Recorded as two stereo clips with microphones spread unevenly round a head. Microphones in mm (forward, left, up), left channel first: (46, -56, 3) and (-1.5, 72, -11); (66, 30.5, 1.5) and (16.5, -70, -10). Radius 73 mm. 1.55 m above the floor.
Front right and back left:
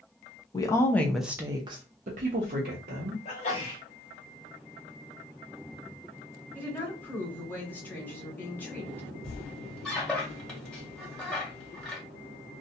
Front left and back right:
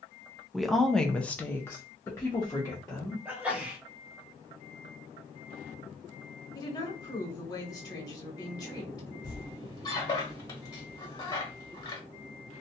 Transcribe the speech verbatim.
We all make mistakes, but people forget them. He did not approve the way the strangers were being treated.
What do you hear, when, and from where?
0.5 s a woman speaking: 25° right, 0.6 m; by 3.1 s 125° left, 1.0 m
3.2 s a sneeze: 35° right, 1.2 m
6.5 s a woman speaking: 10° left, 1.3 m
9.2 s a squeak: 10° left, 1.2 m